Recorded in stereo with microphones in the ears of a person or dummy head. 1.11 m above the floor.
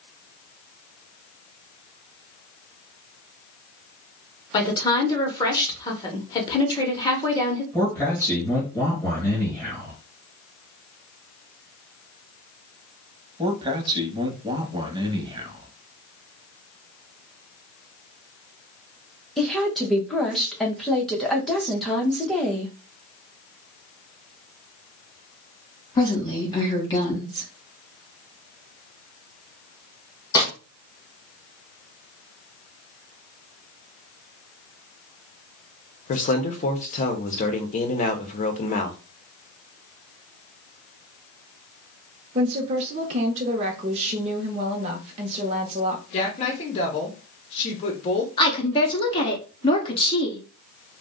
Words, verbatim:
By the time the refreshed Puffin had penetrated halfway down his... Poor Patsy won't want one anyhow. Poor Patsy won't want one anyhow. It had to be brushed and plated a dozen times a day. Presently, I heard guns. Her slender forked tongue was darting in and out of her open mouth. When Sir Percival came to the recluse, she knew him well enough, and Sir Lancelot... Jackknifing double, she put both... I couldn't bear to look at it, nor could she.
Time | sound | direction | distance
4.5 | a woman speaking | 20° left (ahead or behind) | 0.7 m
7.7 | a man speaking | 15° left (ahead or behind) | 1.5 m
13.4 | a man speaking | 20° right (ahead or behind) | 0.7 m
19.4 | a woman speaking | centre (ahead or behind) | 0.7 m
25.9 | a woman speaking | 20° left (ahead or behind) | 1.2 m
30.4 | a snare drum | 15° left (ahead or behind) | 0.9 m
36.1 | a man speaking | 35° left (ahead or behind) | 0.6 m
42.4 | a woman speaking | 30° right (ahead or behind) | 0.6 m
46.1 | a woman speaking | 25° left (ahead or behind) | 0.7 m
48.4 | a woman speaking | 25° left (ahead or behind) | 0.6 m